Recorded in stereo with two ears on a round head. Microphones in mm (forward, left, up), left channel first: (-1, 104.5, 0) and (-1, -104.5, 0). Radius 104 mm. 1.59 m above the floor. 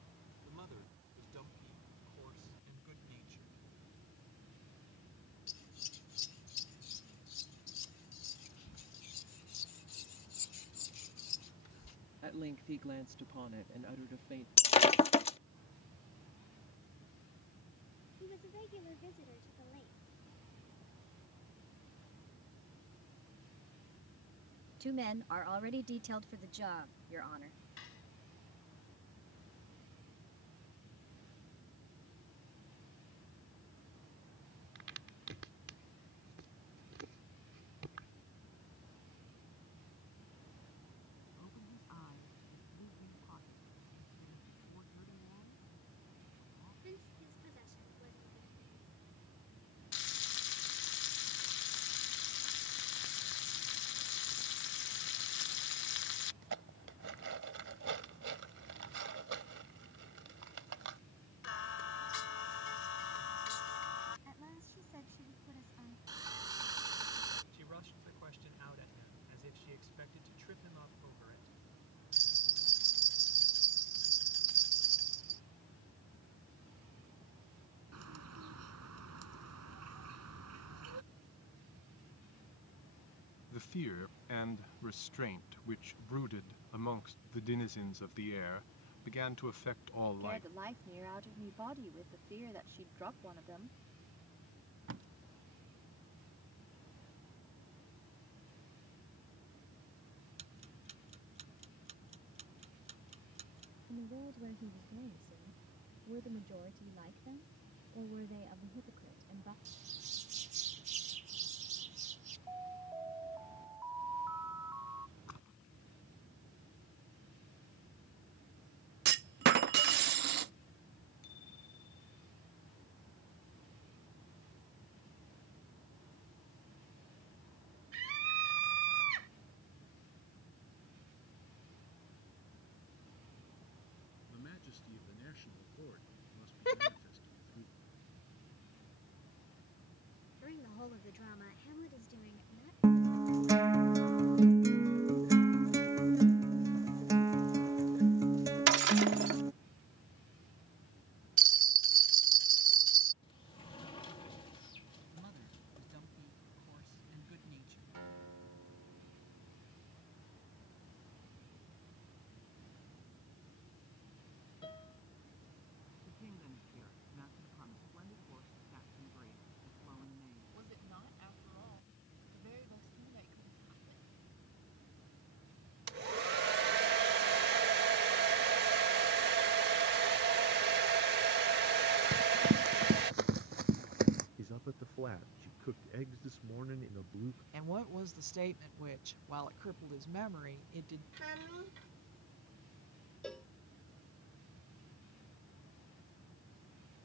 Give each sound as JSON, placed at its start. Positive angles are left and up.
{"t": 0.5, "sound": "a man speaking", "side_deg": -85}
{"t": 5.5, "sound": "scissors", "side_deg": 75}
{"t": 12.2, "sound": "a woman speaking", "side_deg": -40}
{"t": 14.6, "sound": "breaking glass", "side_deg": 25}
{"t": 18.2, "sound": "a woman speaking", "side_deg": 35}
{"t": 24.8, "sound": "a woman speaking", "side_deg": -45}
{"t": 27.8, "sound": "cutlery clinking", "side_deg": 60}
{"t": 34.8, "sound": "a crack", "side_deg": -50}
{"t": 41.4, "sound": "a woman speaking", "side_deg": 80}
{"t": 46.8, "sound": "a woman speaking", "side_deg": -50}
{"t": 49.9, "sound": "frying", "side_deg": 50}
{"t": 56.4, "sound": "dishes clattering", "side_deg": -55}
{"t": 61.4, "sound": "singing", "side_deg": 55}
{"t": 64.2, "sound": "a woman speaking", "side_deg": -10}
{"t": 66.1, "sound": "sawing", "side_deg": -15}
{"t": 67.5, "sound": "a man speaking", "side_deg": -80}
{"t": 72.1, "sound": "a bell", "side_deg": -75}
{"t": 77.9, "sound": "a bird", "side_deg": -75}
{"t": 83.5, "sound": "a man speaking", "side_deg": 85}
{"t": 90.2, "sound": "a woman speaking", "side_deg": -10}
{"t": 94.9, "sound": "tape being pulled", "side_deg": -55}
{"t": 100.4, "sound": "ticking", "side_deg": -30}
{"t": 103.9, "sound": "a woman speaking", "side_deg": -35}
{"t": 109.7, "sound": "a bird", "side_deg": -30}
{"t": 112.5, "sound": "an alarm", "side_deg": -10}
{"t": 115.2, "sound": "a splash", "side_deg": 80}
{"t": 119.0, "sound": "a clunk", "side_deg": -45}
{"t": 121.2, "sound": "a bicycle bell", "side_deg": 70}
{"t": 127.9, "sound": "a scream", "side_deg": -65}
{"t": 134.3, "sound": "a man speaking", "side_deg": 50}
{"t": 136.7, "sound": "a giggle", "side_deg": 45}
{"t": 140.4, "sound": "a woman speaking", "side_deg": 40}
{"t": 142.8, "sound": "a guitar", "side_deg": -15}
{"t": 148.7, "sound": "breaking glass", "side_deg": -50}
{"t": 151.4, "sound": "a bell", "side_deg": -35}
{"t": 153.2, "sound": "a sliding door", "side_deg": 20}
{"t": 155.1, "sound": "a man speaking", "side_deg": -50}
{"t": 157.9, "sound": "a guitar", "side_deg": -90}
{"t": 164.6, "sound": "a piano", "side_deg": 20}
{"t": 166.1, "sound": "a woman speaking", "side_deg": -5}
{"t": 170.5, "sound": "a woman speaking", "side_deg": -75}
{"t": 175.9, "sound": "a hair dryer", "side_deg": -45}
{"t": 182.1, "sound": "running footsteps", "side_deg": -55}
{"t": 184.4, "sound": "a man speaking", "side_deg": -50}
{"t": 187.5, "sound": "a woman speaking", "side_deg": -85}
{"t": 191.1, "sound": "a child speaking", "side_deg": -60}
{"t": 193.2, "sound": "a cowbell", "side_deg": 5}